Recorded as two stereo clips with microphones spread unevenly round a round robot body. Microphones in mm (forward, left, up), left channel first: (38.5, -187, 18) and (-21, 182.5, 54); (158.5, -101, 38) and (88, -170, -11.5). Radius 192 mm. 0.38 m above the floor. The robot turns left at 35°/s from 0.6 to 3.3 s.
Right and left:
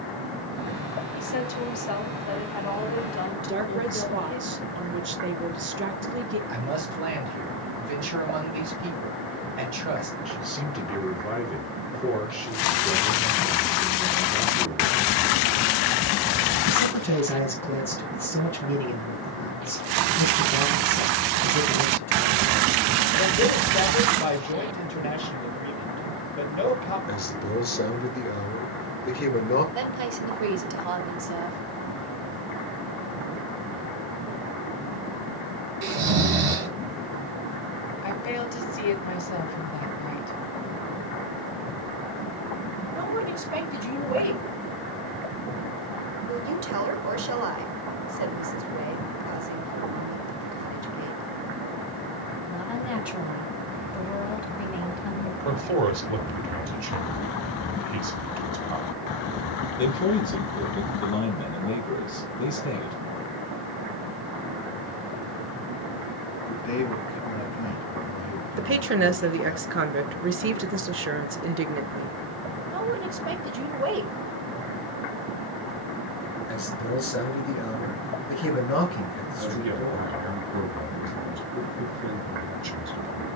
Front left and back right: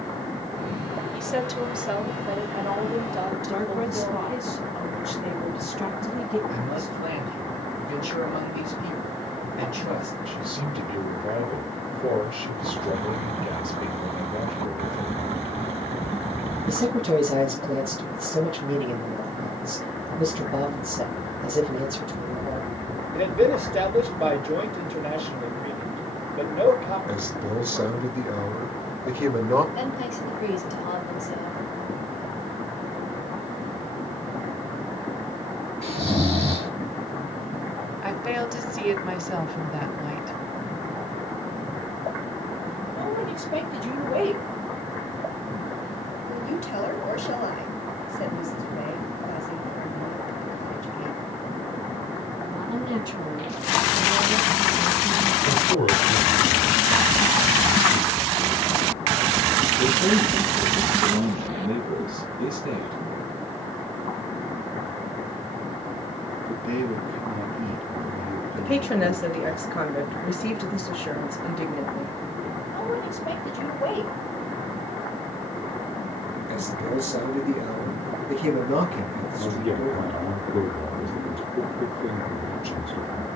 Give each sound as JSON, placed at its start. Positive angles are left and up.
{"t": 1.1, "sound": "a woman speaking", "azimuth_deg": -55, "distance_m": 2.5}
{"t": 3.4, "sound": "a woman speaking", "azimuth_deg": 160, "distance_m": 1.5}
{"t": 6.5, "sound": "a man speaking", "azimuth_deg": 140, "distance_m": 3.0}
{"t": 10.2, "sound": "a man speaking", "azimuth_deg": -170, "distance_m": 5.0}
{"t": 16.6, "sound": "a man speaking", "azimuth_deg": -165, "distance_m": 4.5}
{"t": 23.1, "sound": "a man speaking", "azimuth_deg": -155, "distance_m": 5.5}
{"t": 27.1, "sound": "a man speaking", "azimuth_deg": -130, "distance_m": 1.8}
{"t": 29.8, "sound": "a woman speaking", "azimuth_deg": 90, "distance_m": 1.8}
{"t": 35.8, "sound": "snoring", "azimuth_deg": 140, "distance_m": 3.0}
{"t": 38.0, "sound": "a woman speaking", "azimuth_deg": -70, "distance_m": 2.0}
{"t": 43.0, "sound": "a man speaking", "azimuth_deg": 170, "distance_m": 5.5}
{"t": 46.3, "sound": "a woman speaking", "azimuth_deg": 70, "distance_m": 1.6}
{"t": 52.5, "sound": "a woman speaking", "azimuth_deg": -170, "distance_m": 3.0}
{"t": 55.4, "sound": "a man speaking", "azimuth_deg": 95, "distance_m": 2.0}
{"t": 59.8, "sound": "a man speaking", "azimuth_deg": -160, "distance_m": 4.0}
{"t": 66.5, "sound": "a man speaking", "azimuth_deg": -130, "distance_m": 4.0}
{"t": 68.6, "sound": "a woman speaking", "azimuth_deg": 155, "distance_m": 1.0}
{"t": 72.7, "sound": "a man speaking", "azimuth_deg": 135, "distance_m": 1.4}
{"t": 76.5, "sound": "a man speaking", "azimuth_deg": -140, "distance_m": 4.0}
{"t": 79.4, "sound": "a man speaking", "azimuth_deg": 160, "distance_m": 5.0}